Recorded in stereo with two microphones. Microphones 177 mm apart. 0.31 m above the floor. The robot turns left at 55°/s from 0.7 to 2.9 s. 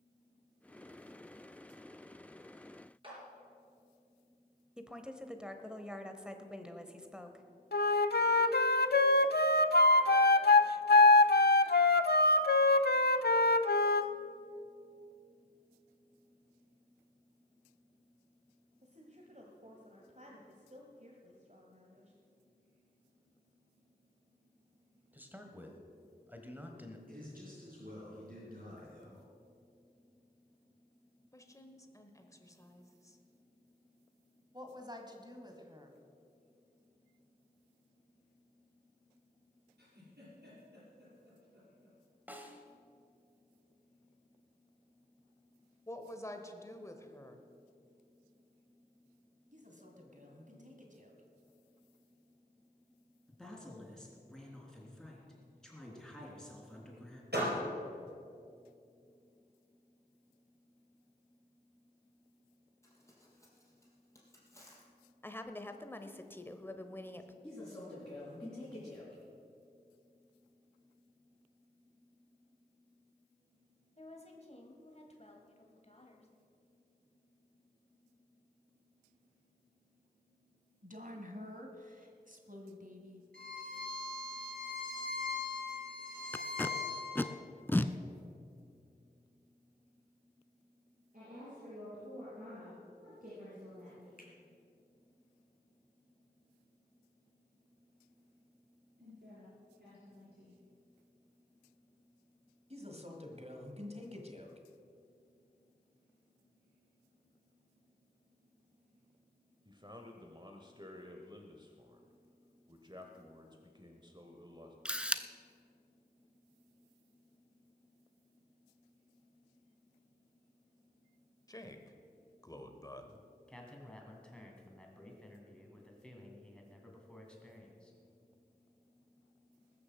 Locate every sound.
3.0 s a clap: 30° right (ahead or behind), 5 m
4.8 s a woman speaking: 5° right (ahead or behind), 1.1 m
7.7 s a flute: 75° left (ahead or behind), 0.5 m
18.8 s a woman speaking: 45° right (ahead or behind), 1.4 m
25.1 s a man speaking: 10° right (ahead or behind), 1.6 m
27.1 s a man speaking: 60° right (ahead or behind), 4.5 m
31.3 s a woman speaking: 20° left (ahead or behind), 1.2 m
34.5 s a woman speaking: 25° right (ahead or behind), 1.8 m
39.8 s a giggle: 75° right (ahead or behind), 6.5 m
42.3 s a snare drum: 10° right (ahead or behind), 1.4 m
45.9 s a woman speaking: 20° left (ahead or behind), 1.2 m
49.5 s a man speaking: 50° right (ahead or behind), 2.5 m
53.3 s a woman speaking: 5° left (ahead or behind), 3.5 m
57.3 s a door slam: 80° right, 4.5 m
62.8 s crumpling: 15° left (ahead or behind), 3.5 m
65.2 s a woman speaking: 15° left (ahead or behind), 0.9 m
67.4 s a man speaking: 20° left (ahead or behind), 4.5 m
74.0 s a woman speaking: 40° left (ahead or behind), 1.7 m
80.8 s a woman speaking: 55° right (ahead or behind), 1.9 m
83.3 s a violin: 65° right (ahead or behind), 3.5 m
86.3 s tape being pulled: 10° left (ahead or behind), 0.6 m
91.1 s a woman speaking: 50° right (ahead or behind), 5.5 m
94.2 s a finger snap: 60° left (ahead or behind), 3.5 m
99.0 s a woman speaking: 75° right (ahead or behind), 6.5 m
102.7 s a man speaking: 40° right (ahead or behind), 1.9 m
109.7 s a man speaking: 25° right (ahead or behind), 1.0 m
114.8 s a camera shutter: 5° right (ahead or behind), 0.6 m
121.5 s a man speaking: 20° left (ahead or behind), 1.0 m
123.5 s a man speaking: 5° left (ahead or behind), 2.5 m